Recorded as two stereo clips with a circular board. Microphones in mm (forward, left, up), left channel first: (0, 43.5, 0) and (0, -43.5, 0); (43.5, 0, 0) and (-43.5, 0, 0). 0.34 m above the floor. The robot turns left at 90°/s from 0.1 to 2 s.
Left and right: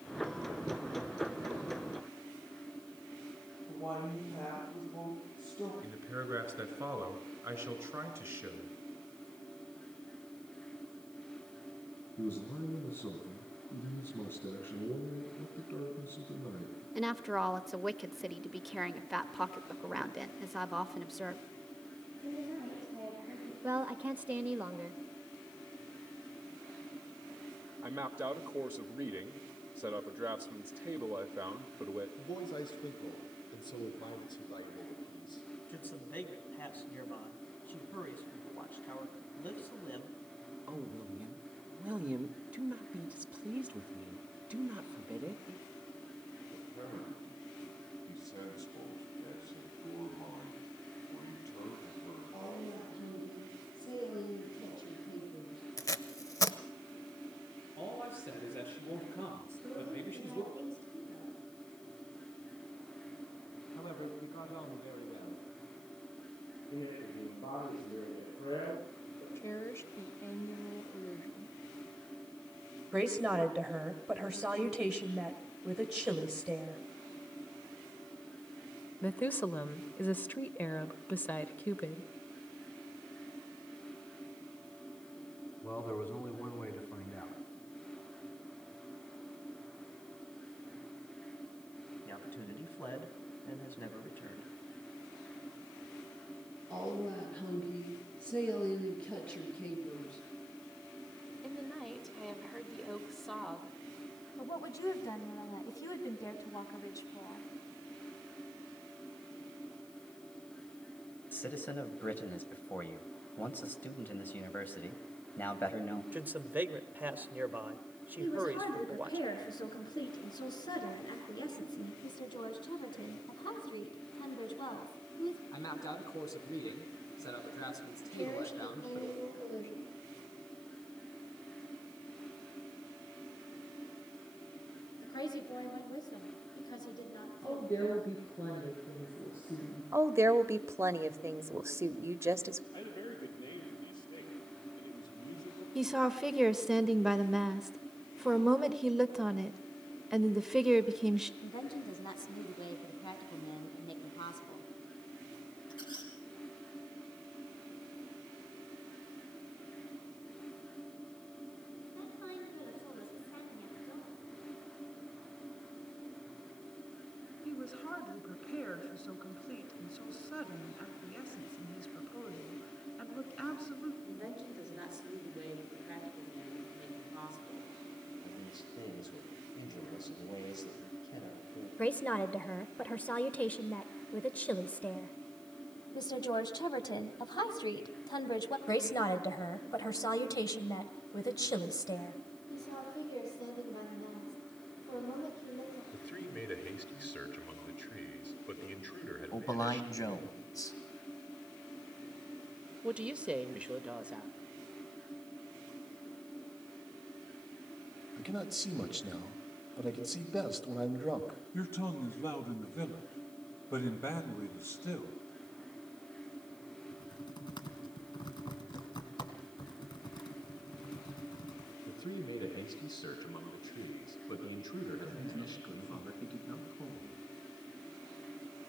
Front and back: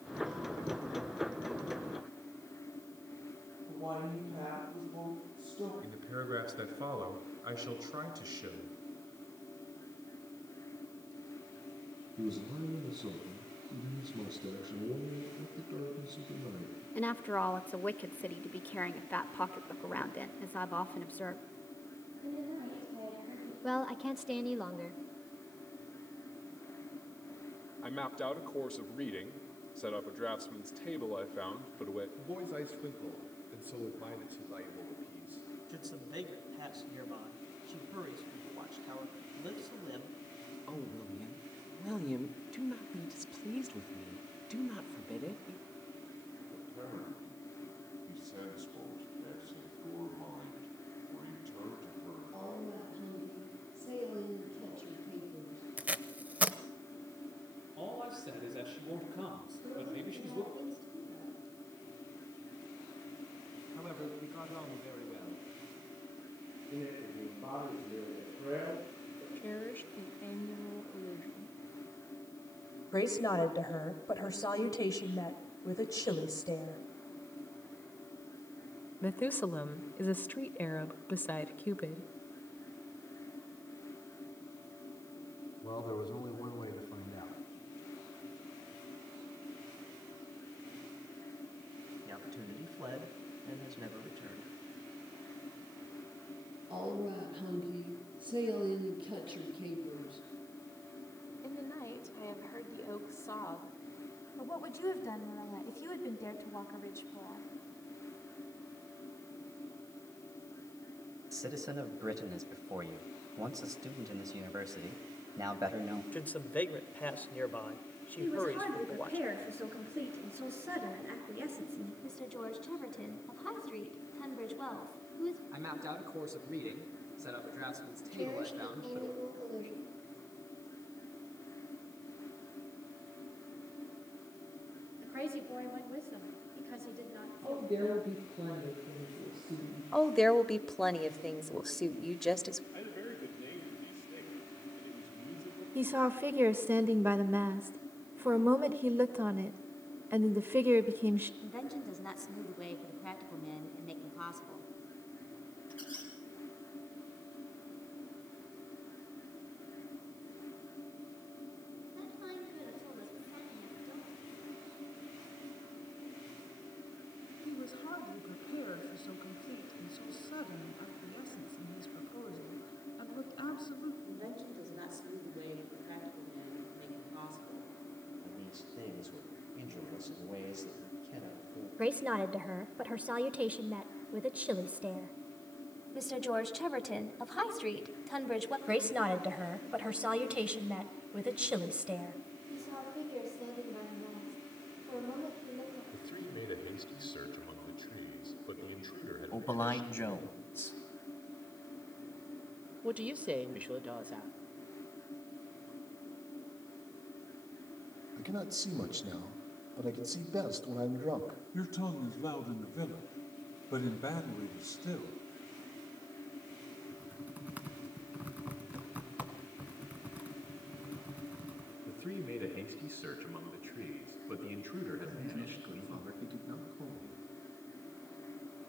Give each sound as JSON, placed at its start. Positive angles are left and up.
{"t": 3.7, "sound": "a woman speaking", "azimuth_deg": 165, "distance_m": 9.0}
{"t": 5.8, "sound": "a man speaking", "azimuth_deg": -150, "distance_m": 3.5}
{"t": 12.2, "sound": "a man speaking", "azimuth_deg": 150, "distance_m": 3.5}
{"t": 16.9, "sound": "a woman speaking", "azimuth_deg": -5, "distance_m": 1.0}
{"t": 22.2, "sound": "a woman speaking", "azimuth_deg": -175, "distance_m": 5.5}
{"t": 23.6, "sound": "a woman speaking", "azimuth_deg": -105, "distance_m": 0.9}
{"t": 27.8, "sound": "a man speaking", "azimuth_deg": -75, "distance_m": 0.9}
{"t": 32.2, "sound": "a man speaking", "azimuth_deg": 110, "distance_m": 5.0}
{"t": 35.7, "sound": "a man speaking", "azimuth_deg": 155, "distance_m": 3.0}
{"t": 40.7, "sound": "a woman speaking", "azimuth_deg": -105, "distance_m": 1.0}
{"t": 46.5, "sound": "a man speaking", "azimuth_deg": 140, "distance_m": 7.5}
{"t": 52.3, "sound": "a woman speaking", "azimuth_deg": 125, "distance_m": 8.0}
{"t": 55.8, "sound": "tape being pulled", "azimuth_deg": 115, "distance_m": 0.7}
{"t": 57.8, "sound": "a man speaking", "azimuth_deg": 150, "distance_m": 8.0}
{"t": 59.5, "sound": "a woman speaking", "azimuth_deg": -155, "distance_m": 7.5}
{"t": 63.8, "sound": "a man speaking", "azimuth_deg": 95, "distance_m": 4.0}
{"t": 66.7, "sound": "a man speaking", "azimuth_deg": 125, "distance_m": 8.5}
{"t": 69.3, "sound": "a woman speaking", "azimuth_deg": 55, "distance_m": 1.5}
{"t": 72.9, "sound": "a woman speaking", "azimuth_deg": -10, "distance_m": 1.7}
{"t": 79.0, "sound": "a woman speaking", "azimuth_deg": 45, "distance_m": 0.9}
{"t": 85.6, "sound": "a man speaking", "azimuth_deg": 25, "distance_m": 2.5}
{"t": 92.0, "sound": "a man speaking", "azimuth_deg": 150, "distance_m": 2.5}
{"t": 96.7, "sound": "a woman speaking", "azimuth_deg": 165, "distance_m": 7.0}
{"t": 101.4, "sound": "a woman speaking", "azimuth_deg": 5, "distance_m": 1.6}
{"t": 104.4, "sound": "a woman speaking", "azimuth_deg": 50, "distance_m": 2.5}
{"t": 111.3, "sound": "a man speaking", "azimuth_deg": 150, "distance_m": 2.0}
{"t": 116.1, "sound": "a man speaking", "azimuth_deg": -50, "distance_m": 1.3}
{"t": 118.2, "sound": "a woman speaking", "azimuth_deg": 120, "distance_m": 5.0}
{"t": 122.0, "sound": "a woman speaking", "azimuth_deg": 80, "distance_m": 2.5}
{"t": 125.5, "sound": "a man speaking", "azimuth_deg": 130, "distance_m": 3.0}
{"t": 128.1, "sound": "a woman speaking", "azimuth_deg": 145, "distance_m": 5.5}
{"t": 135.0, "sound": "a woman speaking", "azimuth_deg": 120, "distance_m": 5.0}
{"t": 137.4, "sound": "a woman speaking", "azimuth_deg": 155, "distance_m": 5.5}
{"t": 139.9, "sound": "a woman speaking", "azimuth_deg": -85, "distance_m": 1.0}
{"t": 142.7, "sound": "a man speaking", "azimuth_deg": 65, "distance_m": 5.0}
{"t": 145.8, "sound": "a woman speaking", "azimuth_deg": -170, "distance_m": 1.0}
{"t": 151.4, "sound": "a woman speaking", "azimuth_deg": 80, "distance_m": 3.0}
{"t": 155.7, "sound": "a squeak", "azimuth_deg": 70, "distance_m": 4.5}
{"t": 161.9, "sound": "a woman speaking", "azimuth_deg": 155, "distance_m": 4.0}
{"t": 167.4, "sound": "a woman speaking", "azimuth_deg": 15, "distance_m": 3.0}
{"t": 174.1, "sound": "a woman speaking", "azimuth_deg": -170, "distance_m": 5.5}
{"t": 178.2, "sound": "a man speaking", "azimuth_deg": 130, "distance_m": 7.0}
{"t": 181.8, "sound": "a woman speaking", "azimuth_deg": 135, "distance_m": 0.8}
{"t": 185.9, "sound": "a woman speaking", "azimuth_deg": 90, "distance_m": 1.9}
{"t": 188.7, "sound": "a woman speaking", "azimuth_deg": 105, "distance_m": 1.9}
{"t": 192.5, "sound": "a woman speaking", "azimuth_deg": 135, "distance_m": 8.5}
{"t": 195.9, "sound": "a man speaking", "azimuth_deg": 20, "distance_m": 4.0}
{"t": 199.3, "sound": "a man speaking", "azimuth_deg": 55, "distance_m": 2.0}
{"t": 202.8, "sound": "a woman speaking", "azimuth_deg": -140, "distance_m": 0.9}
{"t": 208.2, "sound": "a man speaking", "azimuth_deg": -175, "distance_m": 2.0}
{"t": 211.5, "sound": "a man speaking", "azimuth_deg": 35, "distance_m": 1.7}
{"t": 216.9, "sound": "typing on a keyboard", "azimuth_deg": 110, "distance_m": 1.6}
{"t": 221.9, "sound": "a man speaking", "azimuth_deg": 120, "distance_m": 3.5}
{"t": 225.0, "sound": "a man speaking", "azimuth_deg": 165, "distance_m": 4.5}